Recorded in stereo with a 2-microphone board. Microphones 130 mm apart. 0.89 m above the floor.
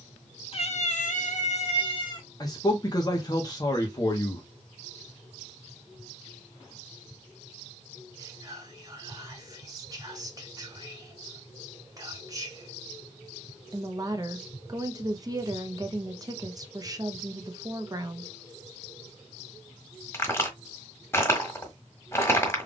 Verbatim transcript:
I spoke because I felt sorry for you. You know your life is just a dream, don't you? In the latter, going to the theater and getting the tickets were shoved into the foreground.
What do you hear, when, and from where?
0.5 s a cat meowing: 45° left (ahead or behind), 1.0 m; by 2.3 s 35° left (ahead or behind), 1.4 m
2.4 s a man speaking: 30° left (ahead or behind), 0.9 m
8.2 s whispering: 30° right (ahead or behind), 1.4 m
13.7 s a woman speaking: 30° right (ahead or behind), 0.7 m
20.1 s a crack: 20° left (ahead or behind), 1.3 m